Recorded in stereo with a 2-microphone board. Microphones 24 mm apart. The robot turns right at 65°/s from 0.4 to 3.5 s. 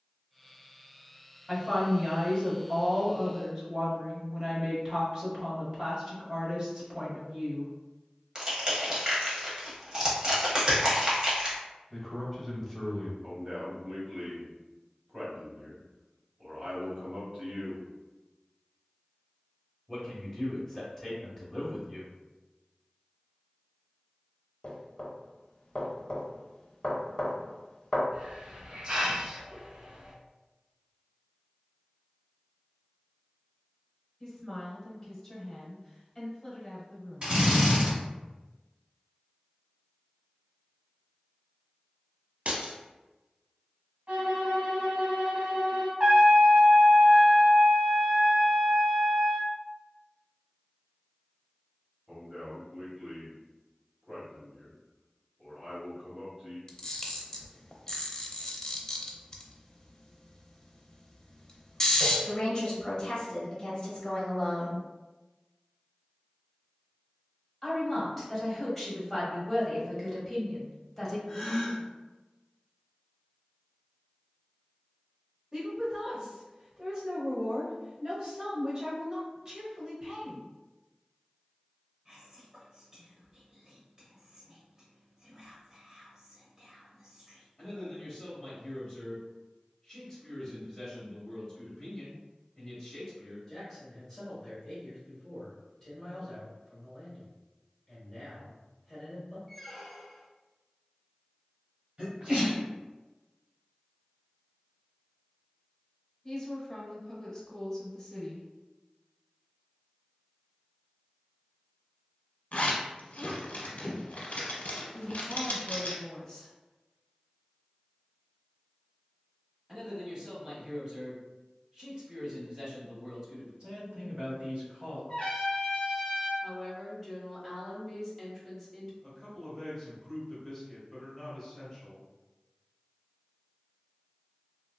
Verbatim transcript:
I find the eyes of all others wandering when I make talks upon the plastic artist's point of view. They corrupted him thoroughly. Calm down, Bleakley, Crichton here, or I will come up to you. What can you do except take them to live with you? He smiled and kissed her hand and fluttered out of the room. Calm down, Bleakley, Crichton here, or I will come up to you. The Rangers protested against his going alone. I remarked that I hoped she would find me worthy of her good opinion, that it... Leave it with us. There is no reward, no sum which I will not cheerfully pay. As secrets do, it leaked and snicked throughout the house and down the street. Another than yourself might here observe, Shakespeare is in possession of the world's good opinion, and yet Shakespeare... Jackson had settled there eight years before, ten miles out from the landing, and now had an abundance. These were from the public schools of the city. He had heard a voice. Another than yourself might here observe, Shakespeare is in possession of the world's good opinion. Sad thing about these calls. However, General Allenby's entrance into... A couple of eggs improve the biscuit, but are not essential.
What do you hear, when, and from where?
1.5 s a woman speaking: 170° left, 1.2 m; by 7.7 s 60° right, 1.2 m
8.3 s crushing: 30° right (ahead or behind), 1.0 m
11.9 s a man speaking: 10° left (ahead or behind), 1.0 m
13.2 s a man speaking: 45° right (ahead or behind), 1.4 m
19.9 s a man speaking: 5° right (ahead or behind), 1.0 m
24.6 s knocking: 35° left (ahead or behind), 0.8 m
28.1 s a hiss: 45° right (ahead or behind), 0.7 m
34.2 s a woman speaking: 20° left (ahead or behind), 0.9 m
37.2 s a drill: 40° right (ahead or behind), 1.6 m
42.5 s breaking glass: 60° right (ahead or behind), 0.5 m
44.1 s a violin: 60° right (ahead or behind), 0.7 m
46.0 s a trumpet: 35° right (ahead or behind), 0.9 m
52.1 s a man speaking: 15° right (ahead or behind), 1.4 m
56.7 s a camera shutter: 25° left (ahead or behind), 0.6 m
62.3 s a woman speaking: 30° left (ahead or behind), 1.3 m
67.6 s a woman speaking: centre (ahead or behind), 1.6 m
71.3 s a gasp: 5° left (ahead or behind), 0.9 m
75.5 s a woman speaking: 25° right (ahead or behind), 1.2 m
82.0 s whispering: 20° right (ahead or behind), 0.9 m
87.6 s a man speaking: 5° left (ahead or behind), 1.2 m
93.5 s a man speaking: 5° left (ahead or behind), 1.3 m
99.5 s a squeak: 5° left (ahead or behind), 0.6 m
102.0 s a sneeze: 40° right (ahead or behind), 1.5 m
106.2 s a woman speaking: 20° left (ahead or behind), 0.9 m
112.5 s a zipper: 65° left (ahead or behind), 0.8 m
114.9 s a woman speaking: 25° left (ahead or behind), 1.1 m
119.7 s a man speaking: 25° right (ahead or behind), 1.5 m
123.6 s a man speaking: 45° right (ahead or behind), 1.6 m
125.1 s a trumpet: 30° left (ahead or behind), 1.1 m
126.4 s a woman speaking: 5° right (ahead or behind), 1.2 m
129.0 s a man speaking: 10° left (ahead or behind), 1.5 m